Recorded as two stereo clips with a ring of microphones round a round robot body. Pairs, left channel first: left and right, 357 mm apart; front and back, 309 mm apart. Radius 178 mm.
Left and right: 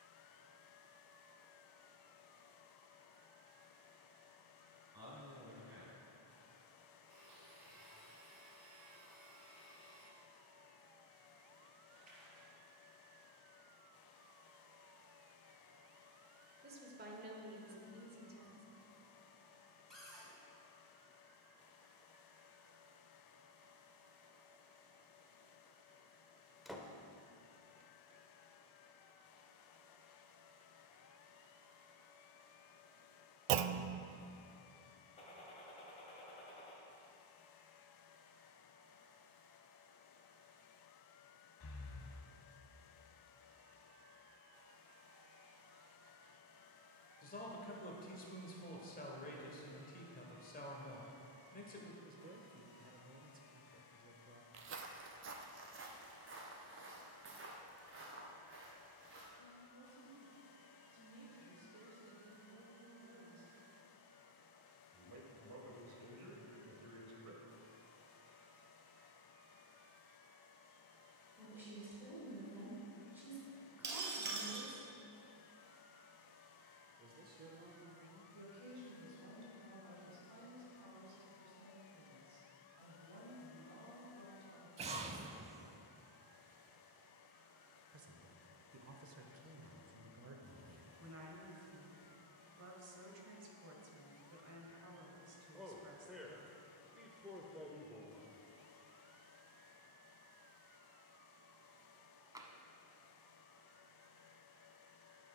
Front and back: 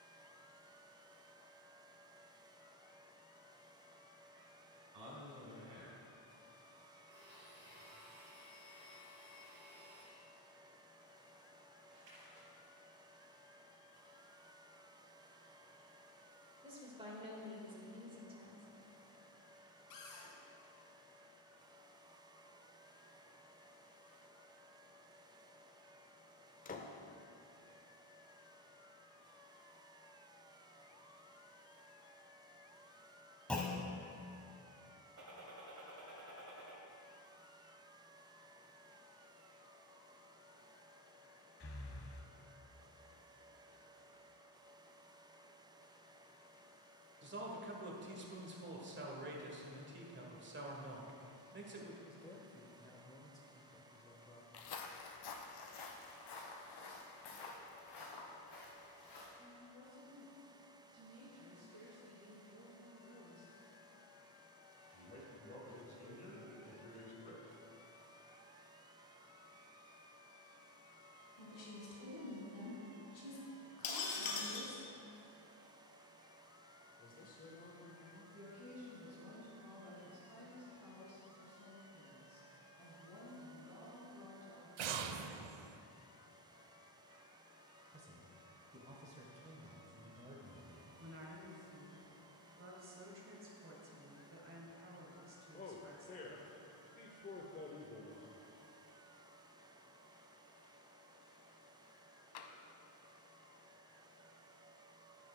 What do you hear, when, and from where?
4.9 s a man speaking: 170° right, 4 m
7.1 s a blender: 110° right, 4 m
11.9 s a splash: 160° right, 3.5 m
16.6 s a woman speaking: 125° right, 1.5 m
19.9 s a cupboard door: straight ahead, 2.5 m
26.6 s a door slam: straight ahead, 0.8 m
33.5 s a clunk: 85° right, 0.5 m
35.2 s a gunshot: 160° left, 2 m
41.6 s breathing: 50° left, 1.2 m
47.2 s a man speaking: 145° left, 1.7 m
52.0 s a man speaking: 65° right, 0.8 m
54.5 s footsteps: 35° right, 0.7 m; by 59.3 s 30° right, 3.5 m
59.4 s a woman speaking: 125° right, 3.5 m
64.9 s a man speaking: 65° right, 2 m
71.4 s a woman speaking: 5° right, 3.5 m
73.8 s breaking glass: 25° right, 1.8 m
77.0 s a man speaking: 45° right, 1.0 m
78.3 s a woman speaking: 95° right, 3.5 m
84.8 s an explosion: 165° right, 0.5 m
87.9 s a man speaking: 120° right, 1.0 m
91.0 s a woman speaking: 130° right, 1.8 m
95.5 s a man speaking: 5° right, 0.9 m
102.3 s tapping: 10° right, 0.9 m